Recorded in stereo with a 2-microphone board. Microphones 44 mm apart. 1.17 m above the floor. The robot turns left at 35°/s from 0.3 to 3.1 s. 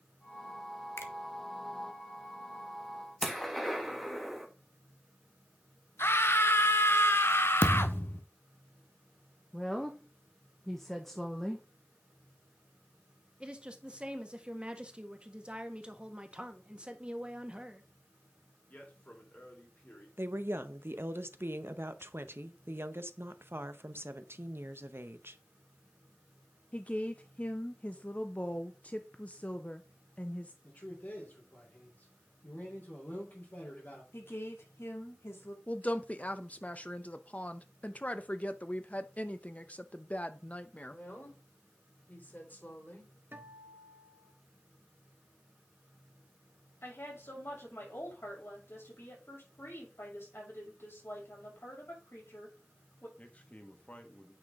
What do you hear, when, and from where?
1.0 s a finger snap: 75° left (ahead or behind), 1.3 m; by 1.1 s 70° left (ahead or behind), 1.3 m
3.2 s a gunshot: 5° left (ahead or behind), 1.8 m
6.0 s a scream: 65° left (ahead or behind), 1.1 m
7.6 s a thud: 55° left (ahead or behind), 0.8 m
9.5 s a woman speaking: 5° left (ahead or behind), 1.1 m
13.4 s a woman speaking: 25° right (ahead or behind), 1.3 m
18.7 s a man speaking: 40° left (ahead or behind), 4 m
20.2 s a woman speaking: 65° right (ahead or behind), 0.8 m
26.7 s a woman speaking: 30° left (ahead or behind), 0.6 m
30.6 s a man speaking: 50° left (ahead or behind), 3.5 m
34.1 s a woman speaking: 70° left (ahead or behind), 2 m
35.7 s a woman speaking: 35° left (ahead or behind), 0.8 m
40.9 s a woman speaking: 45° left (ahead or behind), 4.5 m
43.3 s a guitar: 60° right (ahead or behind), 1.7 m
46.8 s a woman speaking: 70° left (ahead or behind), 6 m
53.2 s a man speaking: 35° left (ahead or behind), 1.6 m